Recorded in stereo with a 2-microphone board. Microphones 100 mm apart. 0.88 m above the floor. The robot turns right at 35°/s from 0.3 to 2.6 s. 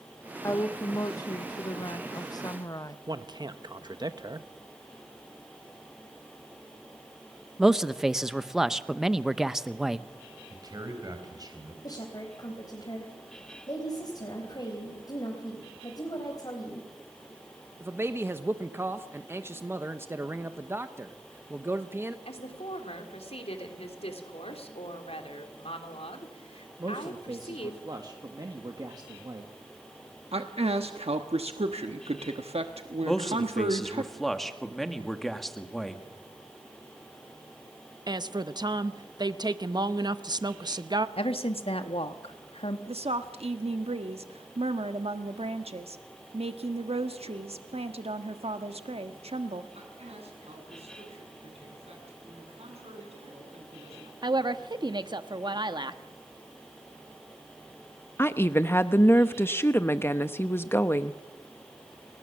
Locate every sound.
0.4 s a woman speaking: 45° left, 1.0 m; by 3.0 s 120° left, 1.0 m
3.1 s a man speaking: 40° right (ahead or behind), 1.2 m
7.6 s a man speaking: 5° right (ahead or behind), 0.7 m
10.5 s a man speaking: 40° right (ahead or behind), 4.5 m
11.8 s a woman speaking: 40° left (ahead or behind), 4 m
17.8 s a man speaking: 25° right (ahead or behind), 1.0 m
22.2 s a woman speaking: 70° left (ahead or behind), 3 m
26.8 s a man speaking: 40° right (ahead or behind), 1.6 m
30.3 s a man speaking: 75° right (ahead or behind), 1.1 m
33.0 s a man speaking: 5° left (ahead or behind), 1.8 m
38.1 s a woman speaking: 40° right (ahead or behind), 0.9 m
41.2 s a woman speaking: 65° left (ahead or behind), 1.4 m
42.9 s a woman speaking: 75° right (ahead or behind), 1.4 m
49.7 s a man speaking: 80° right, 8 m
54.2 s a woman speaking: 45° right (ahead or behind), 1.2 m
58.2 s a woman speaking: 25° left (ahead or behind), 0.6 m